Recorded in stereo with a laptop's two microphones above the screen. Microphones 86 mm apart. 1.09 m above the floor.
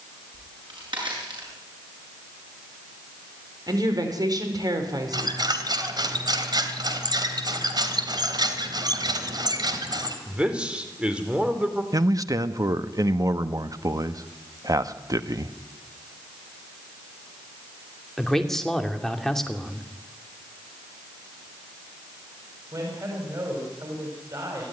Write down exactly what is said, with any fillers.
And your vexation terrifies me. This is one of the... Can we stand for any more remarks, boys? Asked Dippy. A great slaughter about Ascalon. When heaven knows I would have died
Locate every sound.
0.3 s a crack: 65° right (ahead or behind), 8 m
3.7 s a woman speaking: 45° right (ahead or behind), 4.5 m
5.1 s a squeak: 50° right (ahead or behind), 2.5 m
10.3 s a man speaking: 10° right (ahead or behind), 4 m
11.9 s a man speaking: 40° right (ahead or behind), 1.2 m
18.2 s a man speaking: 5° left (ahead or behind), 2.5 m
22.7 s a man speaking: 40° right (ahead or behind), 5 m